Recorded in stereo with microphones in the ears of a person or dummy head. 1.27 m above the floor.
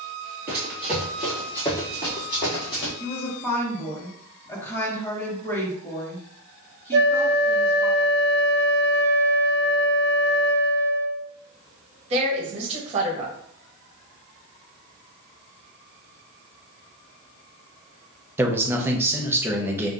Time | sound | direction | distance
0.5 | running footsteps | 10° right (ahead or behind) | 1.4 m
3.0 | a woman speaking | 15° left (ahead or behind) | 1.5 m
6.9 | a flute | 55° right (ahead or behind) | 0.8 m
12.1 | a woman speaking | 35° right (ahead or behind) | 1.5 m
18.4 | a man speaking | 10° right (ahead or behind) | 0.8 m